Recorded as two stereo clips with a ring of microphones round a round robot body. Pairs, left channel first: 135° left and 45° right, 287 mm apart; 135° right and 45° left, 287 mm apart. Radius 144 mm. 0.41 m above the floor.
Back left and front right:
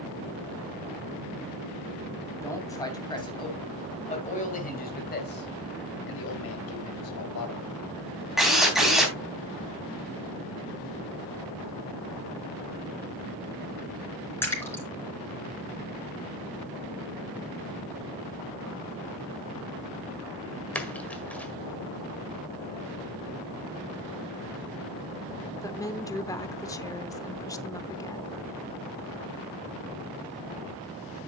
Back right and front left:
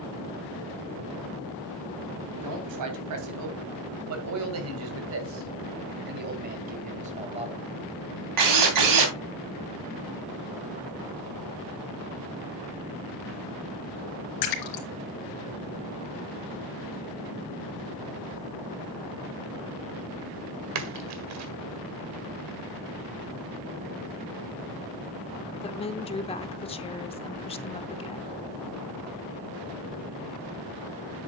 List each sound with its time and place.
2.4 s a man speaking: 55° left, 3 m; by 7.6 s 115° left, 2.5 m
8.4 s a drill: 45° left, 3 m
14.4 s a splash: 140° right, 3.5 m
20.8 s a splash: 50° left, 1.7 m
25.6 s a woman speaking: 165° right, 0.8 m